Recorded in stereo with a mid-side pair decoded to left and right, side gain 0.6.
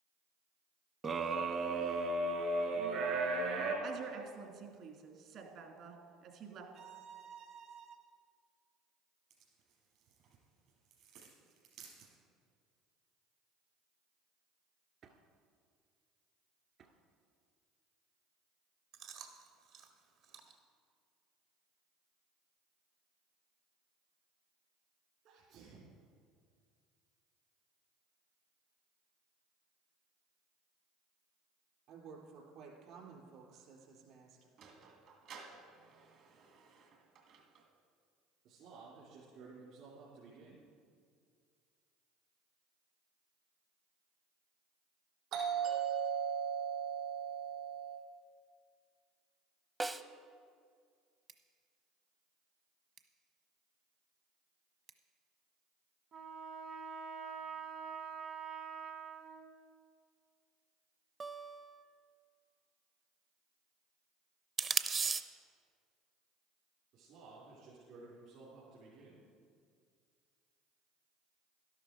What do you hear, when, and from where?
1.0 s a scream: 25° right, 0.8 m; by 3.7 s 65° right, 4.5 m
3.8 s a woman speaking: 60° right, 2.5 m
6.7 s a violin: 55° right, 1.5 m
9.3 s tearing paper: 60° right, 5 m
15.0 s a drawer: 50° right, 1.8 m
18.9 s chewing: 70° right, 1.6 m
25.2 s a sneeze: 65° right, 3.5 m
31.9 s a woman speaking: 60° right, 4 m
34.6 s a sliding door: 60° right, 2 m
38.5 s a man speaking: 65° right, 4 m
45.3 s a doorbell: 60° right, 4.5 m
49.8 s a snare drum: 15° right, 0.6 m
51.3 s scissors: 45° right, 1.2 m
56.1 s a trumpet: 45° right, 1.1 m
61.2 s a guitar: 25° right, 0.6 m
64.6 s tape being pulled: 30° right, 0.6 m
66.9 s a man speaking: 65° right, 4.5 m